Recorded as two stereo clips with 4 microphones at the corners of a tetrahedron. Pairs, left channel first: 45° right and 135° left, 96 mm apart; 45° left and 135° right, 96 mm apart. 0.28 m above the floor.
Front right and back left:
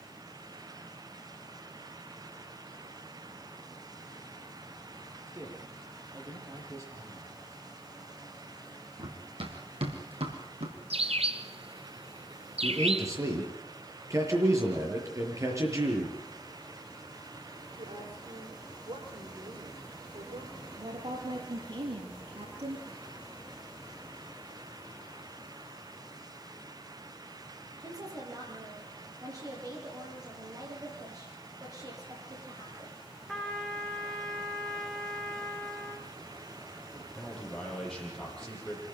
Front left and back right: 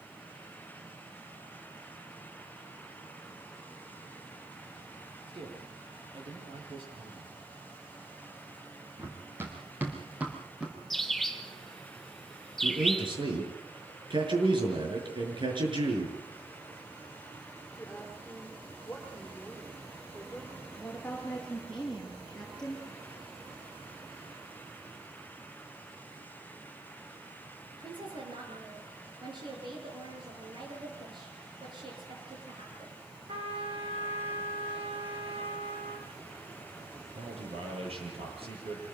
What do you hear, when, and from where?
5.3 s a man speaking: 165° right, 7.5 m
9.0 s running footsteps: 165° left, 4.5 m; by 10.8 s 140° left, 4.5 m
10.9 s a bird: 135° left, 1.2 m
12.6 s a man speaking: 165° right, 6 m
17.8 s a woman speaking: 125° left, 9.5 m
20.8 s a woman speaking: 125° left, 5 m
27.7 s a woman speaking: 175° right, 7 m
33.3 s a trumpet: 130° right, 2.5 m
37.1 s a man speaking: 130° right, 8 m